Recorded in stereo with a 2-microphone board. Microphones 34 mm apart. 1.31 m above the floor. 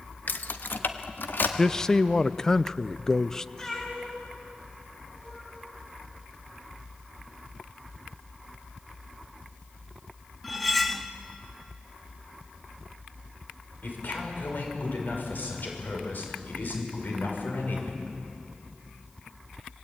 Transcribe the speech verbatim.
Just see what a country it goes through. If Calico ain't good enough for such a purpose, it isn't good enough for anything.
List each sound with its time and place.
0.3 s keys jangling: 60° left (ahead or behind), 0.9 m; by 1.5 s 80° left, 1.8 m
1.6 s a man speaking: 15° left (ahead or behind), 0.6 m
3.6 s a cat meowing: 25° left (ahead or behind), 6.5 m
10.4 s cutlery clinking: centre (ahead or behind), 1.1 m
13.8 s a man speaking: 65° left (ahead or behind), 6 m